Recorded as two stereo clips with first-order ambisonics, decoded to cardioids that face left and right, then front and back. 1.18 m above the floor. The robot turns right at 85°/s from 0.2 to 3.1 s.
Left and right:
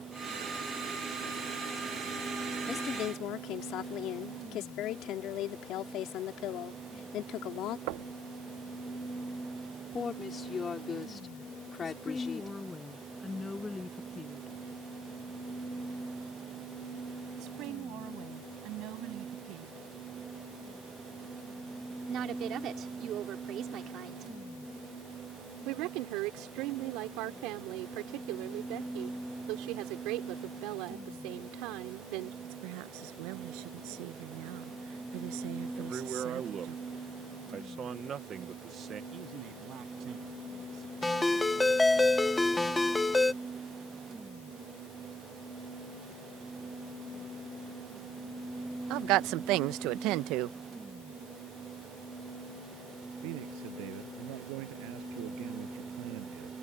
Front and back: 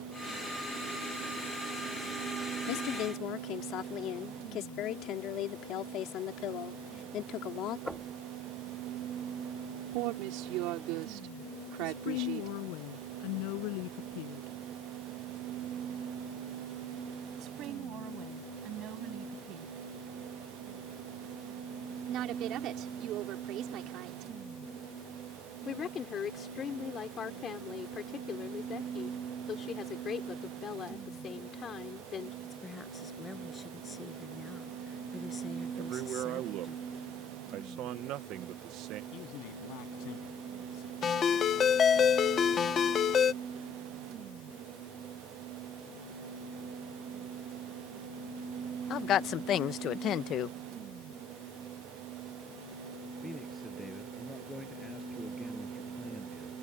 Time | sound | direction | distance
2.7 | a woman speaking | 10° left | ?
7.9 | knocking | 95° right | ?
9.9 | a woman speaking | 160° left | ?
11.8 | a woman speaking | 10° left | ?
17.4 | a woman speaking | 130° right | ?
22.1 | a woman speaking | 140° right | ?
25.6 | a woman speaking | 65° right | ?
32.4 | a woman speaking | 80° right | ?
35.8 | a man speaking | 150° right | ?
39.1 | a man speaking | 35° right | ?
41.0 | a ringtone | 20° left | ?
48.9 | a woman speaking | 55° right | ?
53.2 | a man speaking | 90° right | ?